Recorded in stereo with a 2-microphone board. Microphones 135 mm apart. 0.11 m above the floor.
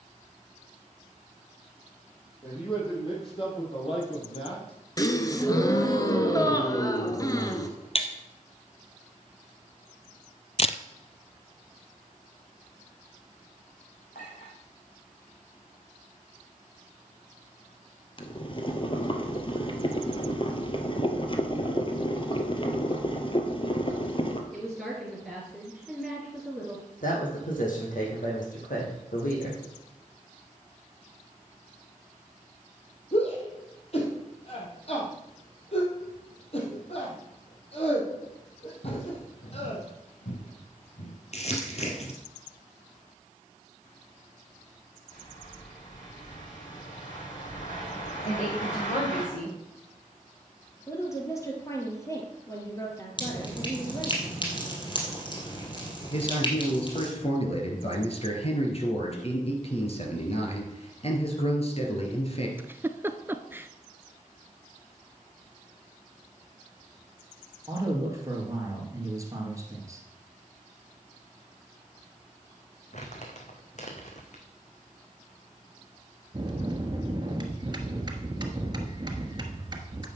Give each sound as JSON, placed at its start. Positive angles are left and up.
{"t": 2.4, "sound": "a man speaking", "side_deg": 40, "distance_m": 5.5}
{"t": 5.0, "sound": "a gasp", "side_deg": 25, "distance_m": 1.0}
{"t": 8.0, "sound": "breaking glass", "side_deg": 45, "distance_m": 1.3}
{"t": 10.6, "sound": "a camera shutter", "side_deg": 50, "distance_m": 0.5}
{"t": 14.2, "sound": "a clink", "side_deg": 80, "distance_m": 5.0}
{"t": 18.2, "sound": "boiling", "side_deg": 40, "distance_m": 1.2}
{"t": 24.5, "sound": "a woman speaking", "side_deg": 0, "distance_m": 2.5}
{"t": 27.0, "sound": "a man speaking", "side_deg": 75, "distance_m": 4.5}
{"t": 33.1, "sound": "a shout", "side_deg": 45, "distance_m": 3.5}
{"t": 38.8, "sound": "footsteps", "side_deg": 50, "distance_m": 1.8}
{"t": 41.3, "sound": "crumpling", "side_deg": 50, "distance_m": 2.5}
{"t": 45.1, "sound": "a bird", "side_deg": 65, "distance_m": 5.5}
{"t": 48.2, "sound": "a woman speaking", "side_deg": 65, "distance_m": 6.5}
{"t": 50.9, "sound": "a woman speaking", "side_deg": 20, "distance_m": 2.5}
{"t": 53.2, "sound": "dripping", "side_deg": 35, "distance_m": 3.0}
{"t": 56.1, "sound": "a man speaking", "side_deg": 45, "distance_m": 2.5}
{"t": 62.6, "sound": "a giggle", "side_deg": -15, "distance_m": 0.6}
{"t": 67.7, "sound": "a man speaking", "side_deg": -25, "distance_m": 2.5}
{"t": 72.9, "sound": "crumpling", "side_deg": 60, "distance_m": 1.7}
{"t": 76.3, "sound": "a bell", "side_deg": -30, "distance_m": 1.3}